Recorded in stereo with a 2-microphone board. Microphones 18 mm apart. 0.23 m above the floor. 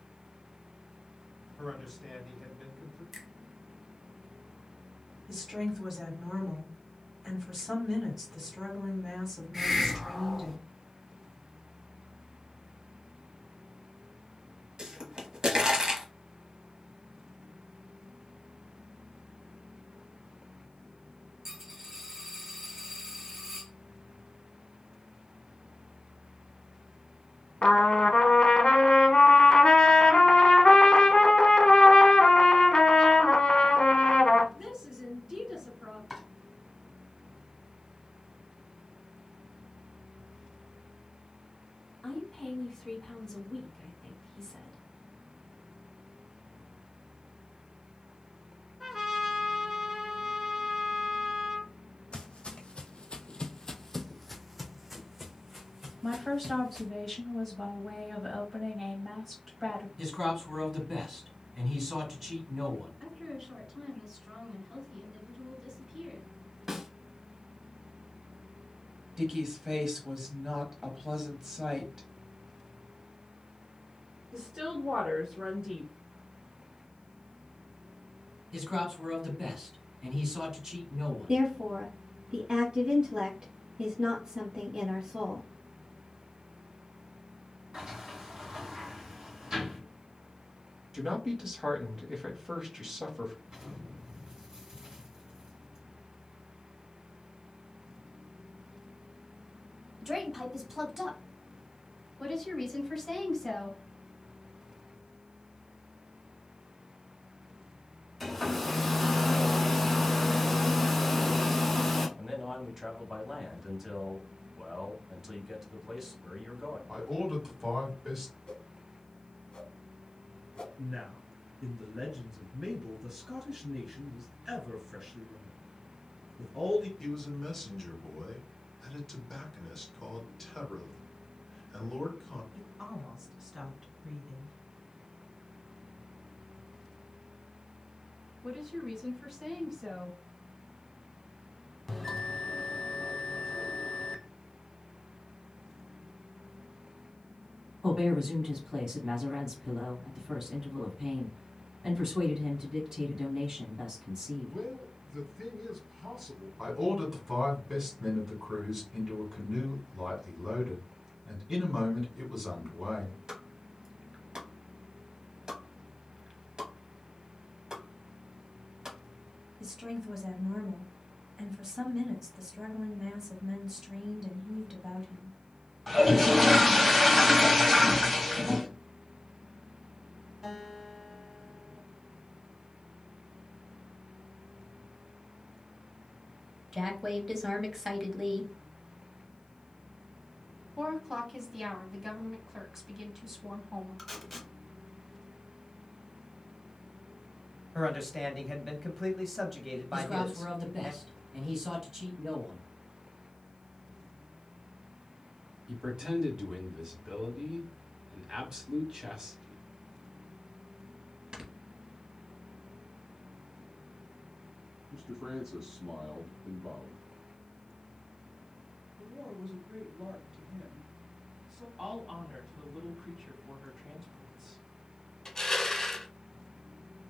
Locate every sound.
1.6 s a man speaking: 5° right (ahead or behind), 1.7 m
3.1 s a finger snap: 10° right (ahead or behind), 1.0 m
5.3 s a woman speaking: 25° right (ahead or behind), 1.6 m
9.5 s a hiss: 15° right (ahead or behind), 2.5 m
14.8 s a pop: 40° right (ahead or behind), 0.8 m
21.4 s a dropped coin: 30° right (ahead or behind), 2 m
27.6 s a trumpet: 60° left (ahead or behind), 0.6 m
34.5 s a woman speaking: 40° right (ahead or behind), 2 m
36.1 s chopping: centre (ahead or behind), 1.4 m
42.0 s a woman speaking: 30° left (ahead or behind), 1.6 m
48.8 s a trumpet: 20° right (ahead or behind), 0.8 m
52.1 s footsteps: 70° left (ahead or behind), 0.8 m; by 56.9 s 25° right (ahead or behind), 1.9 m
56.0 s a woman speaking: 5° left (ahead or behind), 1.6 m
60.0 s a man speaking: 20° right (ahead or behind), 1.8 m
63.0 s a woman speaking: 40° right (ahead or behind), 2.5 m
66.7 s a snare drum: 20° right (ahead or behind), 0.7 m
69.2 s a woman speaking: 25° right (ahead or behind), 0.9 m
74.3 s a woman speaking: 40° right (ahead or behind), 2 m
78.5 s a man speaking: 25° right (ahead or behind), 1.9 m
81.3 s a woman speaking: 35° right (ahead or behind), 1.1 m
87.7 s a sliding door: 45° right (ahead or behind), 2.5 m
90.9 s a man speaking: 30° right (ahead or behind), 1.1 m
93.5 s an explosion: 45° right (ahead or behind), 2.5 m
100.0 s a woman speaking: 15° right (ahead or behind), 1.2 m
102.2 s a woman speaking: 15° left (ahead or behind), 1.5 m
108.2 s a hair dryer: centre (ahead or behind), 1.1 m
112.2 s a man speaking: 20° right (ahead or behind), 1.1 m
116.9 s a man speaking: 25° right (ahead or behind), 1.6 m
118.5 s a whoosh: 65° left (ahead or behind), 0.6 m
120.8 s a man speaking: 20° right (ahead or behind), 2.5 m
127.0 s a man speaking: 20° left (ahead or behind), 1.1 m
132.5 s a woman speaking: 40° right (ahead or behind), 2.5 m
138.4 s a woman speaking: 25° right (ahead or behind), 1.6 m
141.9 s a bell: 10° left (ahead or behind), 0.7 m
147.8 s a woman speaking: 30° right (ahead or behind), 1.9 m
154.4 s a man speaking: 15° right (ahead or behind), 2.0 m
156.6 s a man speaking: 15° right (ahead or behind), 2.5 m
163.3 s a pop: 35° right (ahead or behind), 0.9 m
169.6 s a woman speaking: 25° right (ahead or behind), 1.1 m
175.9 s a toilet flushing: 5° right (ahead or behind), 1.0 m
180.4 s a guitar: 10° right (ahead or behind), 1.7 m
186.7 s a woman speaking: 20° right (ahead or behind), 0.9 m
190.8 s a woman speaking: 20° right (ahead or behind), 1.2 m
194.0 s tape being pulled: 5° left (ahead or behind), 1.0 m
197.8 s a man speaking: centre (ahead or behind), 0.9 m
199.9 s a man speaking: 25° right (ahead or behind), 1.0 m
205.7 s a man speaking: 40° right (ahead or behind), 1.3 m
211.3 s snoring: 45° right (ahead or behind), 0.8 m
214.9 s a man speaking: 30° right (ahead or behind), 1.7 m
219.0 s a woman speaking: 40° right (ahead or behind), 2.5 m
221.8 s a woman speaking: 25° right (ahead or behind), 1.7 m
225.2 s crushing: 35° left (ahead or behind), 0.7 m